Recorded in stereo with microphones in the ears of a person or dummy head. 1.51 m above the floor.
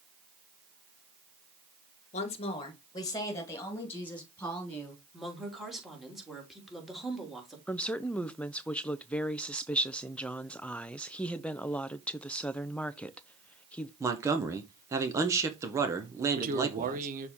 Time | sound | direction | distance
2.1 | a woman speaking | 40° left (ahead or behind) | 1.3 m
5.1 | a woman speaking | centre (ahead or behind) | 2.5 m
7.7 | a woman speaking | 10° left (ahead or behind) | 0.5 m
14.0 | a man speaking | 15° right (ahead or behind) | 0.7 m
16.4 | a man speaking | 45° right (ahead or behind) | 0.7 m